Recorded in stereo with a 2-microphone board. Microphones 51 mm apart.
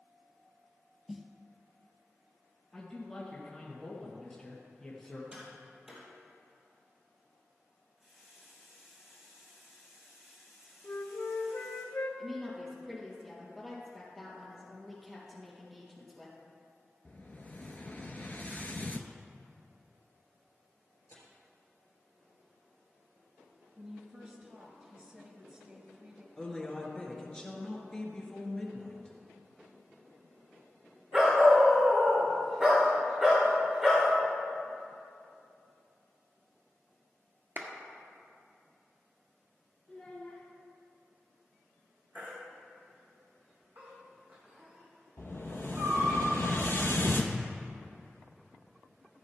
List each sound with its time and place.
1.1 s a snare drum: 5° right (ahead or behind), 0.8 m
2.7 s a man speaking: 10° left (ahead or behind), 2.5 m
5.3 s tapping: 20° right (ahead or behind), 3.5 m
8.0 s a running tap: 15° right (ahead or behind), 3.5 m
10.8 s a flute: 70° left (ahead or behind), 2 m
12.2 s a woman speaking: centre (ahead or behind), 3 m
17.1 s an explosion: 35° left (ahead or behind), 0.6 m
21.1 s tearing paper: 70° left (ahead or behind), 3.5 m
23.8 s a woman speaking: 15° right (ahead or behind), 1.3 m
26.4 s a woman speaking: 20° left (ahead or behind), 1.7 m
31.1 s a dog barking: 20° right (ahead or behind), 3.5 m
37.6 s a clap: 40° right (ahead or behind), 1.3 m
39.9 s a child speaking: 20° left (ahead or behind), 2.0 m
42.1 s a baby crying: 40° right (ahead or behind), 3 m
45.2 s an explosion: 45° left (ahead or behind), 1.0 m